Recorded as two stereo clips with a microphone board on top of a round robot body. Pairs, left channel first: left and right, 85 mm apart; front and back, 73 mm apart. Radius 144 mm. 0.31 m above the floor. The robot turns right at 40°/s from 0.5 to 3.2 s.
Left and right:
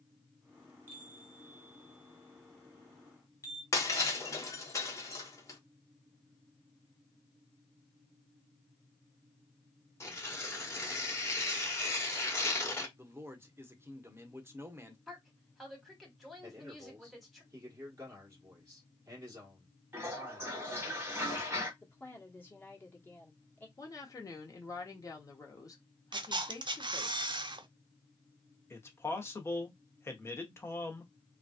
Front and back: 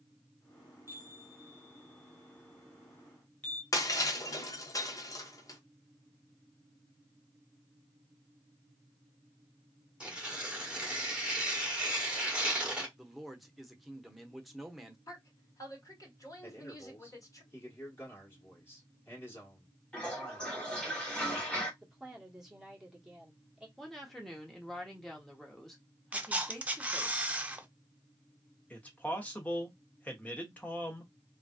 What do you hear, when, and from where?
0.9 s a chime: 35° right, 1.3 m; by 3.6 s 60° left, 1.3 m
3.7 s breaking glass: 40° left, 1.0 m
10.0 s tearing paper: 115° left, 1.4 m
13.0 s a man speaking: 95° right, 1.0 m
15.1 s a woman speaking: straight ahead, 1.9 m
16.4 s a man speaking: 50° right, 1.4 m
19.9 s a toilet flushing: 60° right, 1.7 m
21.8 s a woman speaking: 105° left, 1.5 m
23.8 s a woman speaking: 85° left, 1.3 m
26.1 s a camera shutter: 110° right, 0.6 m
28.7 s a man speaking: 55° left, 1.1 m